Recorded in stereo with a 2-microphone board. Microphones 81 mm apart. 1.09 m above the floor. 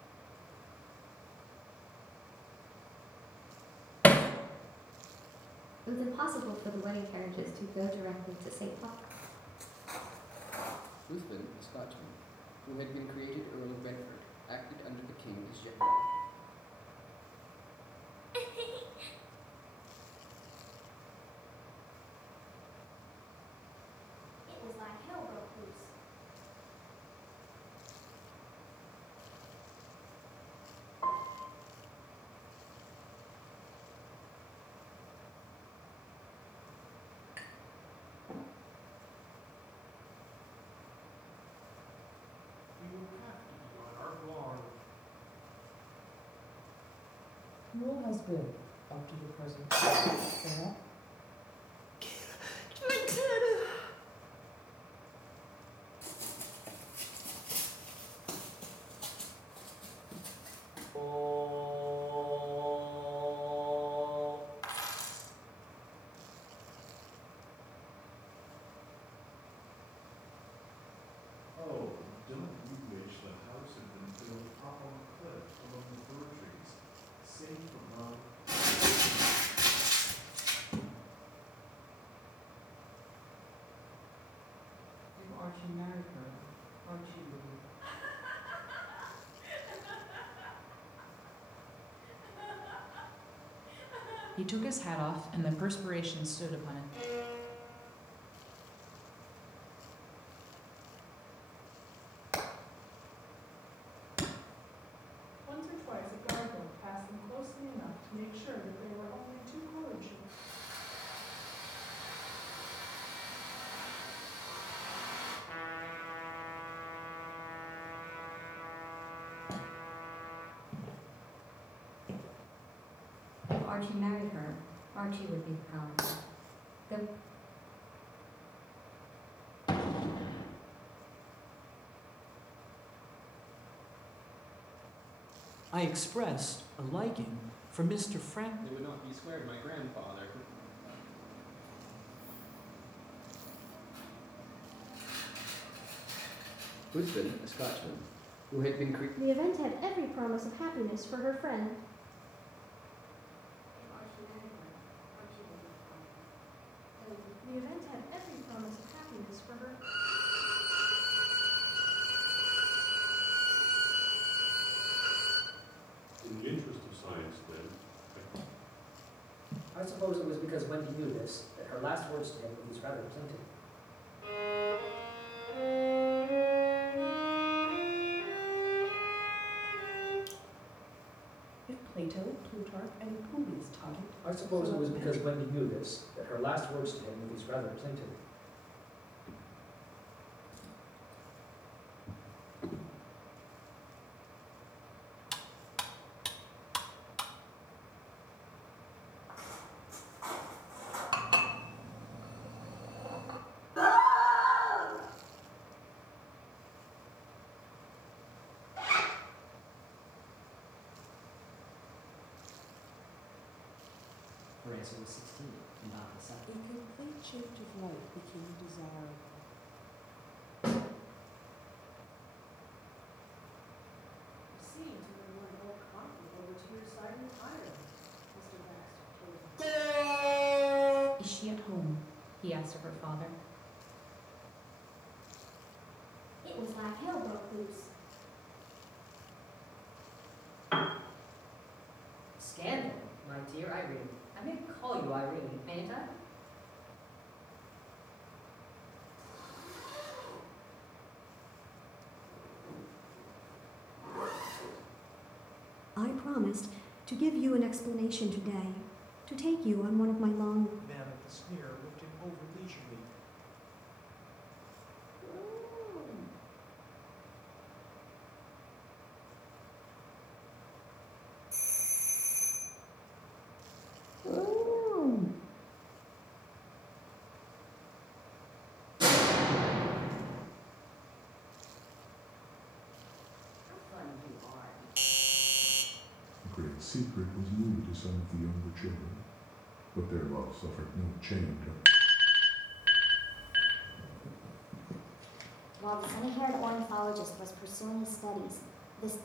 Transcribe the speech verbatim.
It was impossible for the wedding carriages to go directly to Saint Paul. Ruthven, a Scotchman, who had been created Earl of Bedford, acted under the king as general. It was like hell broke loose. All has been, up to the present. Sarah? Archie married her. Archie would. He took his hat off, and the perspiration stood upon it. Once or twice a guard dog passed them closely enough to make sure that they were only two courageous. Archie married her, Archie would be the paladin. The I expressed a liking for Mister Frank. They would not be squared, my grandfather. Ruthven, a Scotchman, who had been cre- The event had every promise of happiness for her friend. The event had every promise of happiness for her. In the interest of science, then. I suppose it was because Wendy knew this, that her last words to him were these rather plaintive. Plato, Plutarch, and Publius taught it. I suppose it was because Wendy knew this, that her last words to him were these rather plaintive. Answer was sixteen, not the seven. A complete change of life became desirable. You seem to be more more comfortable over to your side entirely, Mister Baxter. Is she at home? He asked of her father. It was like hell broke loose. Scandal, my dear Irene. I may call you Irene, mayn't I? I promised to give you an explanation today, to take you on one of my long... The man at the sneer looked him over leisurely. Secret was new to some of the younger children, but their love suffered no change. While the sunny-haired ornithologist was pursuing his studies, this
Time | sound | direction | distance
4.0 | hammering | 20° left (ahead or behind) | 0.5 m
5.9 | a woman speaking | 65° right (ahead or behind) | 1.2 m
9.0 | footsteps | 25° right (ahead or behind) | 1.1 m
11.1 | a man speaking | 80° left | 0.7 m
15.8 | a piano | 50° right (ahead or behind) | 1.2 m
18.3 | a giggle | 20° right (ahead or behind) | 0.7 m
24.5 | a woman speaking | 15° right (ahead or behind) | 4 m
31.0 | a piano | 70° left (ahead or behind) | 1.7 m
37.4 | tapping | 25° right (ahead or behind) | 1.2 m
42.8 | a man speaking | 75° right (ahead or behind) | 1.6 m
47.7 | a woman speaking | 45° left (ahead or behind) | 0.9 m
49.7 | breaking glass | 30° right (ahead or behind) | 3.5 m
52.0 | a sneeze | 10° left (ahead or behind) | 0.6 m
56.0 | running footsteps | 30° left (ahead or behind) | 1.2 m
61.0 | singing | 70° right (ahead or behind) | 1.6 m
64.6 | a dropped coin | 50° left (ahead or behind) | 1.1 m
71.6 | a man speaking | 55° right (ahead or behind) | 1.8 m
78.5 | crumpling | 55° right (ahead or behind) | 1.2 m
85.2 | a woman speaking | 70° right (ahead or behind) | 1.7 m
87.8 | laughter | 20° right (ahead or behind) | 3 m
94.4 | a woman speaking | 5° right (ahead or behind) | 1.0 m
96.9 | a violin | 5° right (ahead or behind) | 2.5 m
102.3 | hammering | 30° right (ahead or behind) | 1.5 m
105.5 | a woman speaking | 55° right (ahead or behind) | 3.5 m
110.3 | sawing | 30° right (ahead or behind) | 3.5 m
115.5 | a trumpet | 20° left (ahead or behind) | 1.1 m
119.5 | footsteps | 35° left (ahead or behind) | 1.4 m
123.5 | a woman speaking | 25° right (ahead or behind) | 1.6 m
126.0 | writing | 45° right (ahead or behind) | 0.6 m
129.7 | an explosion | 65° left (ahead or behind) | 0.7 m
135.7 | a man speaking | 5° right (ahead or behind) | 0.9 m
138.6 | a man speaking | 40° right (ahead or behind) | 1.2 m
140.5 | a dropped coin | 45° right (ahead or behind) | 4 m
146.9 | a man speaking | 10° right (ahead or behind) | 0.8 m
149.2 | a woman speaking | 45° right (ahead or behind) | 0.5 m
153.8 | a woman speaking | 50° right (ahead or behind) | 3 m
157.4 | a woman speaking | 35° right (ahead or behind) | 1.2 m
159.8 | a violin | 35° right (ahead or behind) | 1.2 m
166.2 | a man speaking | 65° right (ahead or behind) | 2.5 m
168.3 | footsteps | 55° right (ahead or behind) | 2 m
169.7 | a man speaking | 30° right (ahead or behind) | 2 m
174.2 | a violin | 75° right (ahead or behind) | 1.9 m
180.3 | dripping | 45° left (ahead or behind) | 0.6 m
181.7 | a woman speaking | 20° right (ahead or behind) | 1.4 m
184.2 | a man speaking | 35° right (ahead or behind) | 3 m
189.3 | a drawer | 20° left (ahead or behind) | 0.7 m
195.3 | cutlery clinking | 5° left (ahead or behind) | 0.6 m
199.3 | footsteps | 30° right (ahead or behind) | 3.5 m
201.1 | dishes clattering | 65° right (ahead or behind) | 0.7 m
203.8 | a scream | 10° left (ahead or behind) | 2 m
208.8 | a zipper | 40° left (ahead or behind) | 2.0 m
214.6 | a man speaking | 70° right (ahead or behind) | 1.8 m
216.5 | a woman speaking | 65° left (ahead or behind) | 0.7 m
220.6 | a snare drum | 20° right (ahead or behind) | 3.5 m
224.5 | a woman speaking | 55° left (ahead or behind) | 1.7 m
229.6 | a shout | 5° right (ahead or behind) | 1.2 m
231.2 | a woman speaking | 10° right (ahead or behind) | 1.2 m
236.4 | a woman speaking | 80° right | 1.5 m
240.7 | a piano | 10° left (ahead or behind) | 1.4 m
242.4 | a man speaking | 25° right (ahead or behind) | 3 m
249.2 | a zipper | 5° right (ahead or behind) | 3 m
256.0 | a woman speaking | 5° right (ahead or behind) | 0.6 m
260.8 | a man speaking | centre (ahead or behind) | 1.5 m
265.2 | a cat meowing | centre (ahead or behind) | 1.0 m
271.5 | a doorbell | 40° right (ahead or behind) | 0.9 m
274.2 | a cat meowing | 55° left (ahead or behind) | 0.5 m
279.0 | a door slam | 70° right (ahead or behind) | 1.6 m
283.7 | a woman speaking | 40° right (ahead or behind) | 4 m
285.0 | a doorbell | 25° right (ahead or behind) | 0.6 m
286.4 | a man speaking | centre (ahead or behind) | 0.9 m
291.9 | an alarm | 25° right (ahead or behind) | 1.1 m
293.8 | footsteps | 15° right (ahead or behind) | 1.1 m
295.8 | a woman speaking | 55° left (ahead or behind) | 1.0 m